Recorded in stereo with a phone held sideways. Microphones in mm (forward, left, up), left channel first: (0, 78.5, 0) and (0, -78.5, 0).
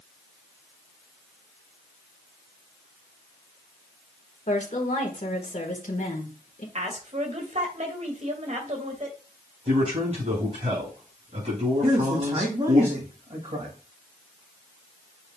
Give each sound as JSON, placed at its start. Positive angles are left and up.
{"t": 4.5, "sound": "a woman speaking", "side_deg": 50, "distance_m": 1.5}
{"t": 6.8, "sound": "a woman speaking", "side_deg": -50, "distance_m": 2.0}
{"t": 9.7, "sound": "a man speaking", "side_deg": -50, "distance_m": 5.0}
{"t": 11.8, "sound": "a man speaking", "side_deg": -45, "distance_m": 2.5}